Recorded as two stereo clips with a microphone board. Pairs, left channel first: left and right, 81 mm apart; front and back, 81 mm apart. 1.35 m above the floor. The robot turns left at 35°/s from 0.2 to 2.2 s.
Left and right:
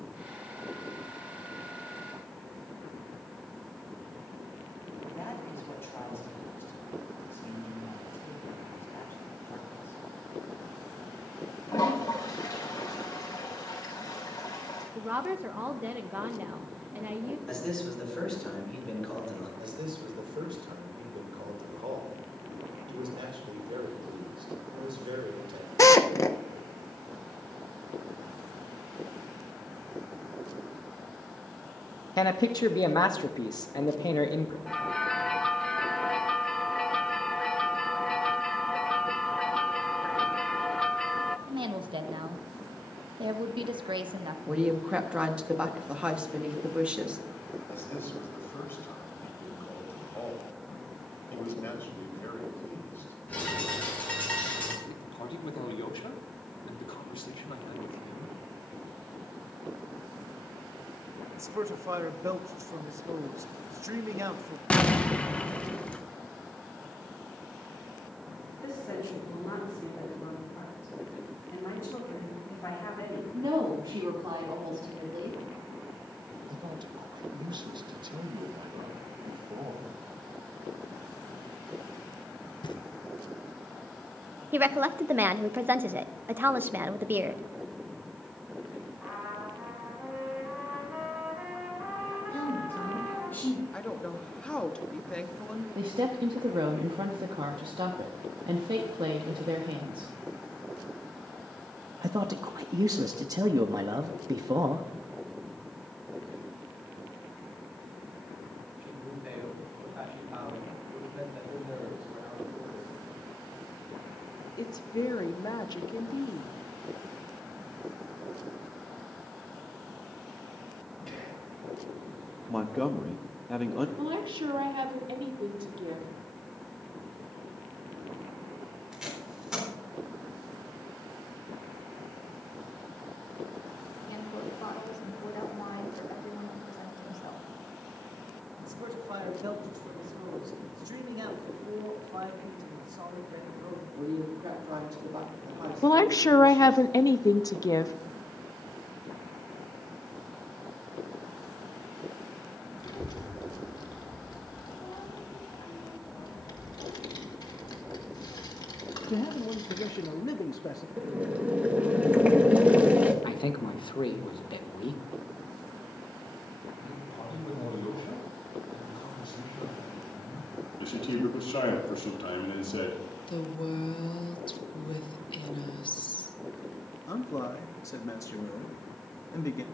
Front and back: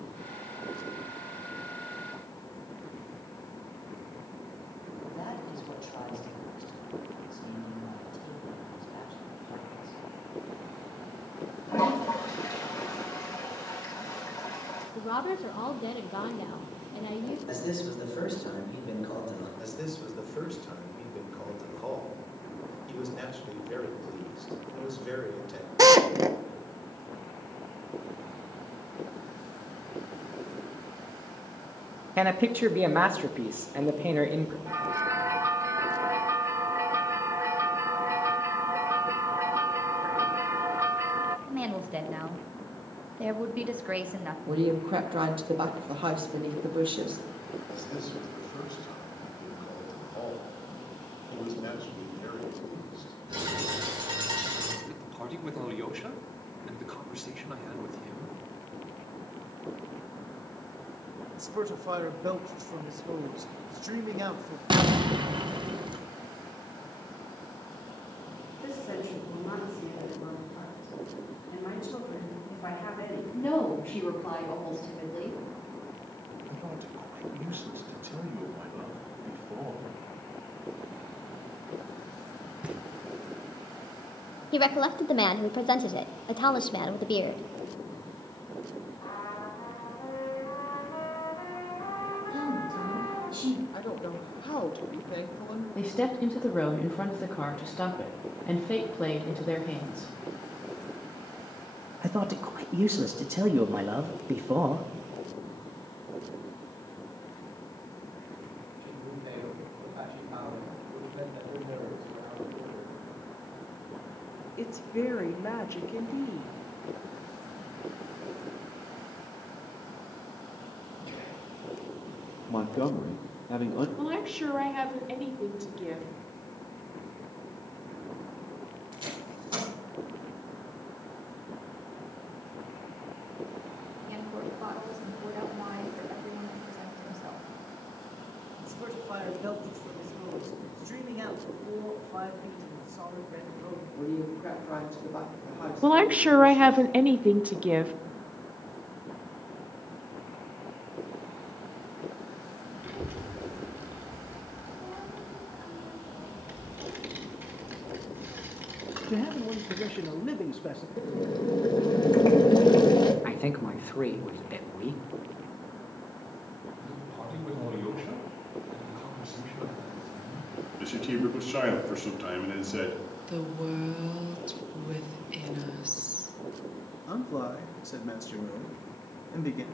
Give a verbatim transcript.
That is what tries to do. So you need that table to actually practice. The robbers are all dead and gone now, and I used... As this was the first time he'd been called to look. As this was the first time he'd been called to call. He was naturally very pleased. He was very attentive. Can a picture be a masterpiece and the painter in... Manuel's dead now. There would be disgrace enough. William crept round to the back of the house beneath the bushes. As this was the first time he'd been called to call, he was naturally very pleased. Parting with Alyosha and the conversation I had with him. A spurt of fire belched from his hose, streaming out from... This century will not see that grown apart. And my children, if I have any... No, she replied almost timidly. I thought it quite useless to tell you of my love before. He recollected the man who had presented it, a tallish man with a beard. She... I don't know how to be thankful. They stepped into the road in front of the car to stop it, and fate played into their hands. I thought it quite useless to tell you of my love before. It's very magic indeed. Montgomery, having un- Well, I'm sure I haven't anything to give. Bottles and poured out wine for everyone to present himself. A spurt of fire belched from his hose, streaming out for four or five feet in the solid red road. William crept round to the back of the house. Well, I'm sure I haven't anything to give. To have in one's possession a living specimen. I think my three was a bit weak. The Shakira was silent for some time and then said, "The world within us." "Unfly," said Master Moon, and began.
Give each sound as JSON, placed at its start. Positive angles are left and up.
{"t": 5.1, "sound": "a man speaking", "azimuth_deg": 25, "distance_m": 5.0}
{"t": 11.7, "sound": "a toilet flushing", "azimuth_deg": 45, "distance_m": 4.0}
{"t": 14.9, "sound": "a woman speaking", "azimuth_deg": -25, "distance_m": 0.6}
{"t": 17.5, "sound": "a man speaking", "azimuth_deg": 10, "distance_m": 6.5}
{"t": 19.6, "sound": "a man speaking", "azimuth_deg": -85, "distance_m": 4.0}
{"t": 25.8, "sound": "a drill", "azimuth_deg": 140, "distance_m": 0.7}
{"t": 32.2, "sound": "a man speaking", "azimuth_deg": 115, "distance_m": 0.7}
{"t": 34.7, "sound": "a bell", "azimuth_deg": 165, "distance_m": 0.5}
{"t": 41.5, "sound": "a woman speaking", "azimuth_deg": -110, "distance_m": 1.0}
{"t": 44.5, "sound": "a woman speaking", "azimuth_deg": -170, "distance_m": 1.2}
{"t": 47.7, "sound": "a man speaking", "azimuth_deg": 30, "distance_m": 3.5}
{"t": 53.3, "sound": "a bird", "azimuth_deg": 160, "distance_m": 5.0}
{"t": 54.8, "sound": "a man speaking", "azimuth_deg": 95, "distance_m": 1.4}
{"t": 61.4, "sound": "a man speaking", "azimuth_deg": -140, "distance_m": 0.9}
{"t": 64.7, "sound": "an explosion", "azimuth_deg": 165, "distance_m": 0.7}
{"t": 68.6, "sound": "a woman speaking", "azimuth_deg": 25, "distance_m": 5.0}
{"t": 73.3, "sound": "a woman speaking", "azimuth_deg": -50, "distance_m": 2.5}
{"t": 76.5, "sound": "a man speaking", "azimuth_deg": -115, "distance_m": 1.3}
{"t": 82.6, "sound": "knocking", "azimuth_deg": 105, "distance_m": 0.7}
{"t": 84.5, "sound": "a woman speaking", "azimuth_deg": -25, "distance_m": 0.6}
{"t": 89.0, "sound": "a trumpet", "azimuth_deg": -15, "distance_m": 6.0}
{"t": 92.3, "sound": "a woman speaking", "azimuth_deg": 155, "distance_m": 6.5}
{"t": 93.7, "sound": "a woman speaking", "azimuth_deg": 10, "distance_m": 1.1}
{"t": 95.8, "sound": "a woman speaking", "azimuth_deg": -70, "distance_m": 1.1}
{"t": 102.0, "sound": "a man speaking", "azimuth_deg": -125, "distance_m": 0.7}
{"t": 108.8, "sound": "a man speaking", "azimuth_deg": -170, "distance_m": 7.5}
{"t": 114.6, "sound": "a woman speaking", "azimuth_deg": 55, "distance_m": 1.0}
{"t": 121.1, "sound": "whispering", "azimuth_deg": 5, "distance_m": 5.5}
{"t": 122.5, "sound": "a man speaking", "azimuth_deg": 0, "distance_m": 0.6}
{"t": 124.0, "sound": "a woman speaking", "azimuth_deg": -95, "distance_m": 1.5}
{"t": 128.9, "sound": "tape being pulled", "azimuth_deg": -175, "distance_m": 3.5}
{"t": 134.1, "sound": "a woman speaking", "azimuth_deg": 125, "distance_m": 2.5}
{"t": 138.7, "sound": "a man speaking", "azimuth_deg": -125, "distance_m": 2.0}
{"t": 143.9, "sound": "a woman speaking", "azimuth_deg": -60, "distance_m": 2.0}
{"t": 145.8, "sound": "a woman speaking", "azimuth_deg": 110, "distance_m": 0.5}
{"t": 152.8, "sound": "a child speaking", "azimuth_deg": 120, "distance_m": 2.5}
{"t": 159.1, "sound": "a man speaking", "azimuth_deg": 70, "distance_m": 0.5}
{"t": 161.0, "sound": "boiling", "azimuth_deg": -20, "distance_m": 1.0}
{"t": 163.2, "sound": "a man speaking", "azimuth_deg": 70, "distance_m": 1.0}
{"t": 166.8, "sound": "a man speaking", "azimuth_deg": 110, "distance_m": 3.5}
{"t": 170.8, "sound": "a man speaking", "azimuth_deg": 90, "distance_m": 2.5}
{"t": 173.3, "sound": "a woman speaking", "azimuth_deg": 105, "distance_m": 1.1}
{"t": 177.1, "sound": "a man speaking", "azimuth_deg": 45, "distance_m": 0.7}